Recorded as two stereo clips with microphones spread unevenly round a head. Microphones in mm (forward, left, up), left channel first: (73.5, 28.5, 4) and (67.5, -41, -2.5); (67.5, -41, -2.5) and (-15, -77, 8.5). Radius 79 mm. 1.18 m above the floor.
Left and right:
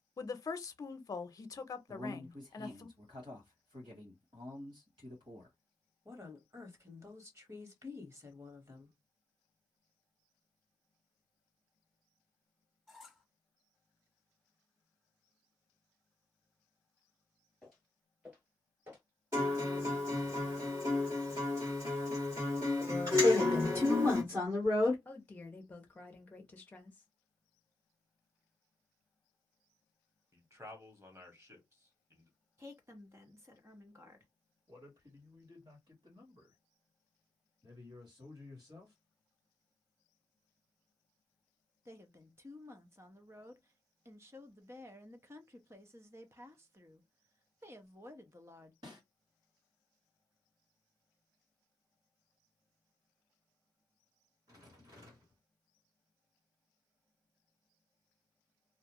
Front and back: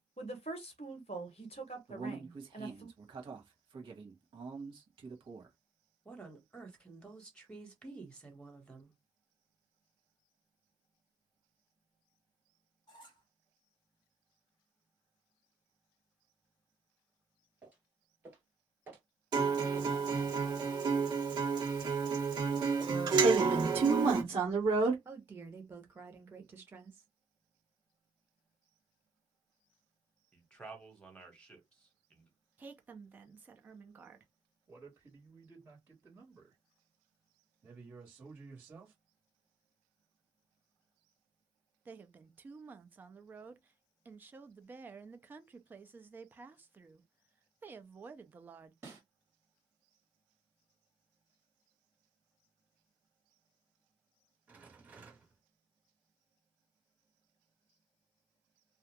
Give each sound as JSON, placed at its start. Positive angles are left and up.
{"t": 0.2, "sound": "a woman speaking", "azimuth_deg": 50, "distance_m": 0.6}
{"t": 1.9, "sound": "a man speaking", "azimuth_deg": -135, "distance_m": 1.3}
{"t": 6.0, "sound": "a woman speaking", "azimuth_deg": -55, "distance_m": 1.3}
{"t": 12.9, "sound": "a squeak", "azimuth_deg": -5, "distance_m": 0.8}
{"t": 17.6, "sound": "footsteps", "azimuth_deg": 165, "distance_m": 1.2}
{"t": 19.3, "sound": "a guitar", "azimuth_deg": -155, "distance_m": 0.9}
{"t": 23.2, "sound": "a woman speaking", "azimuth_deg": -160, "distance_m": 1.0}
{"t": 25.1, "sound": "a woman speaking", "azimuth_deg": 145, "distance_m": 0.6}
{"t": 30.3, "sound": "a man speaking", "azimuth_deg": -50, "distance_m": 1.4}
{"t": 32.6, "sound": "a woman speaking", "azimuth_deg": -85, "distance_m": 0.8}
{"t": 34.7, "sound": "a man speaking", "azimuth_deg": -95, "distance_m": 1.4}
{"t": 37.6, "sound": "a man speaking", "azimuth_deg": -90, "distance_m": 1.5}
{"t": 41.9, "sound": "a woman speaking", "azimuth_deg": -85, "distance_m": 0.5}
{"t": 48.8, "sound": "a snare drum", "azimuth_deg": -95, "distance_m": 1.5}
{"t": 54.5, "sound": "a rattle", "azimuth_deg": -95, "distance_m": 1.6}